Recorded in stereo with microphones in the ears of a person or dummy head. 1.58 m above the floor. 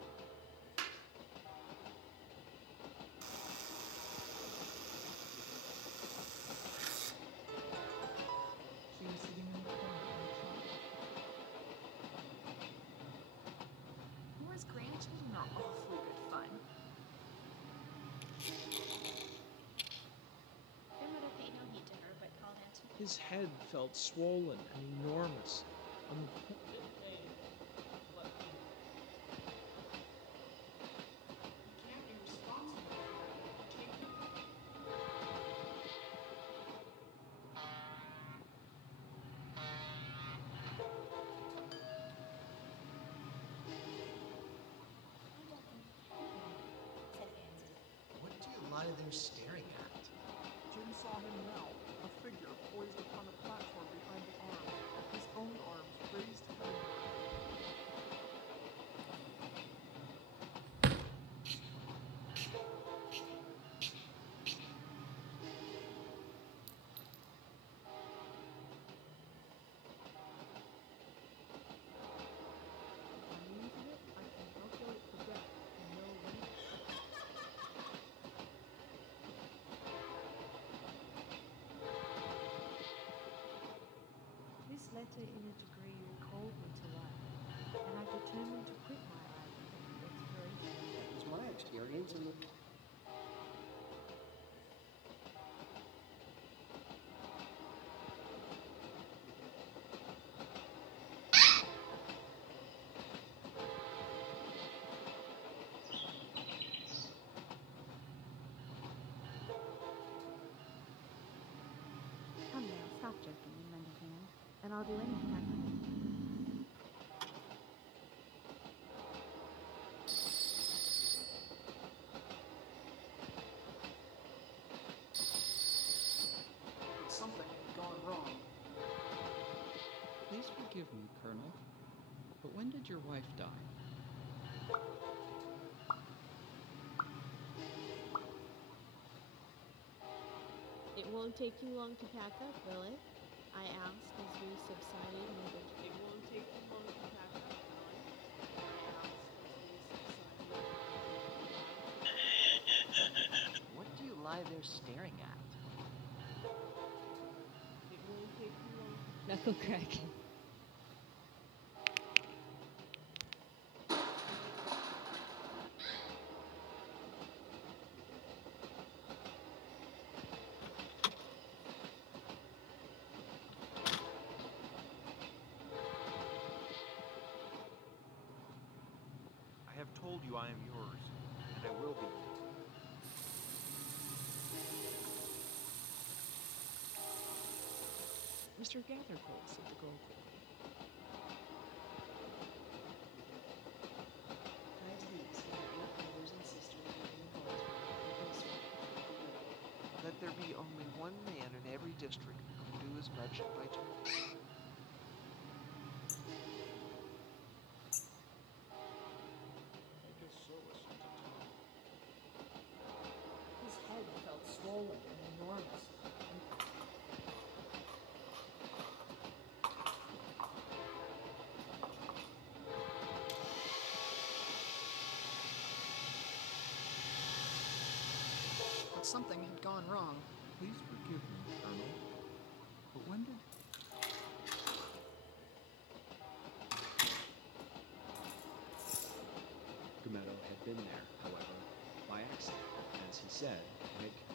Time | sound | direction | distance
0.8 | a clap | 80° right | 3 m
3.2 | a buzzer | 75° right (ahead or behind) | 1.6 m
7.5 | a piano | 80° right | 1.4 m
8.9 | a woman speaking | 55° right (ahead or behind) | 2.5 m
14.4 | a woman speaking | 75° right (ahead or behind) | 2.5 m
18.2 | tape being pulled | 30° left (ahead or behind) | 7.5 m
21.0 | a woman speaking | 75° right (ahead or behind) | 3.5 m
23.0 | a woman speaking | 50° left (ahead or behind) | 0.6 m
26.6 | a man speaking | 25° left (ahead or behind) | 6.5 m
31.6 | a woman speaking | 40° left (ahead or behind) | 9 m
34.0 | a guitar | 40° left (ahead or behind) | 4 m
37.5 | a buzzer | 25° right (ahead or behind) | 2.5 m
41.7 | a chime | 65° left (ahead or behind) | 3.5 m
45.3 | a woman speaking | 35° left (ahead or behind) | 9.5 m
48.1 | a man speaking | 70° right (ahead or behind) | 6.5 m
50.7 | a woman speaking | 15° left (ahead or behind) | 1.7 m
57.3 | a thud | 45° right (ahead or behind) | 1.3 m
61.5 | tape being pulled | 40° right (ahead or behind) | 4.5 m
66.7 | a clink | 30° right (ahead or behind) | 4 m
73.3 | a woman speaking | 45° right (ahead or behind) | 1.4 m
76.5 | laughter | 60° left (ahead or behind) | 5.5 m
84.7 | a woman speaking | 15° right (ahead or behind) | 1.9 m
91.0 | a man speaking | 35° right (ahead or behind) | 4 m
92.4 | a snare drum | 10° left (ahead or behind) | 3 m
101.3 | a bird | 75° right (ahead or behind) | 0.6 m
105.8 | a bird | 15° left (ahead or behind) | 9.5 m
112.5 | a woman speaking | 5° right (ahead or behind) | 0.8 m
114.8 | snoring | 65° right (ahead or behind) | 1.6 m
116.7 | a door slam | 70° right (ahead or behind) | 3.5 m
120.1 | a phone ringing | 30° right (ahead or behind) | 1.5 m
127.0 | a woman speaking | 15° left (ahead or behind) | 4 m
130.3 | a man speaking | 35° right (ahead or behind) | 1.2 m
134.7 | a pop | 30° left (ahead or behind) | 1.1 m
140.9 | a woman speaking | 20° right (ahead or behind) | 0.6 m
145.8 | a woman speaking | 65° left (ahead or behind) | 3.5 m
152.1 | laughter | 40° left (ahead or behind) | 1.0 m
153.7 | a man speaking | 5° right (ahead or behind) | 1.1 m
157.9 | a woman speaking | 35° right (ahead or behind) | 1.2 m
159.3 | a crack | 40° right (ahead or behind) | 0.5 m
163.9 | crushing | 15° right (ahead or behind) | 1.6 m
165.8 | a bird | 60° right (ahead or behind) | 2.5 m
170.6 | a door slam | 75° left (ahead or behind) | 1.5 m
174.4 | a snare drum | 55° left (ahead or behind) | 7 m
179.7 | a man speaking | 10° right (ahead or behind) | 0.9 m
182.8 | a running tap | 45° right (ahead or behind) | 1.1 m
188.6 | a woman speaking | 55° right (ahead or behind) | 0.8 m
194.8 | a woman speaking | 40° left (ahead or behind) | 3.5 m
200.0 | a woman speaking | centre (ahead or behind) | 0.6 m
204.1 | a bird | 80° left | 0.6 m
206.1 | hammering | 80° left | 1.6 m
210.0 | a man speaking | 35° left (ahead or behind) | 2.5 m
213.6 | a woman speaking | 20° right (ahead or behind) | 2.5 m
216.5 | scissors | 30° right (ahead or behind) | 3.5 m
223.3 | a hair dryer | 40° left (ahead or behind) | 5 m
228.9 | a woman speaking | 70° left (ahead or behind) | 0.9 m
230.6 | a man speaking | 50° left (ahead or behind) | 1.3 m
233.5 | keys jangling | 65° left (ahead or behind) | 7.5 m
240.0 | a man speaking | 45° right (ahead or behind) | 1.1 m